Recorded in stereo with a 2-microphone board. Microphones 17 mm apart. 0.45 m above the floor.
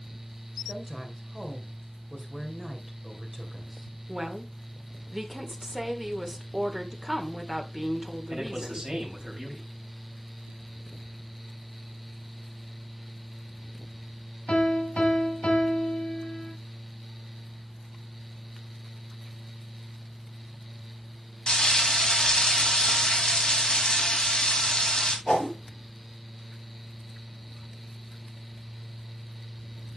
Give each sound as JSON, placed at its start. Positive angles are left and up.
{"t": 0.7, "sound": "a woman speaking", "side_deg": 0, "distance_m": 2.5}
{"t": 4.1, "sound": "a woman speaking", "side_deg": -20, "distance_m": 1.7}
{"t": 8.3, "sound": "a man speaking", "side_deg": -40, "distance_m": 4.0}
{"t": 14.5, "sound": "a piano", "side_deg": 75, "distance_m": 2.5}
{"t": 21.5, "sound": "frying", "side_deg": 60, "distance_m": 2.0}
{"t": 25.3, "sound": "a whoosh", "side_deg": 55, "distance_m": 4.0}